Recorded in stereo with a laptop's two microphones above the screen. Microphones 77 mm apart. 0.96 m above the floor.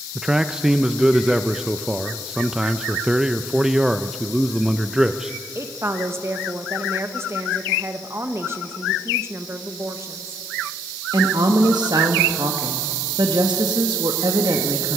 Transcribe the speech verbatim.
The tracks seem as good as ever so far. Sometimes for thirty or forty yards we lose them under drifts. It follows, therefore, that America stands at the head of all nations in the huge number of abortions. An ominous sound of talking. The justices were evidently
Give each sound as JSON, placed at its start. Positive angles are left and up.
{"t": 0.1, "sound": "a man speaking", "side_deg": -10, "distance_m": 0.6}
{"t": 5.5, "sound": "a woman speaking", "side_deg": -35, "distance_m": 1.1}
{"t": 11.1, "sound": "a woman speaking", "side_deg": -65, "distance_m": 1.4}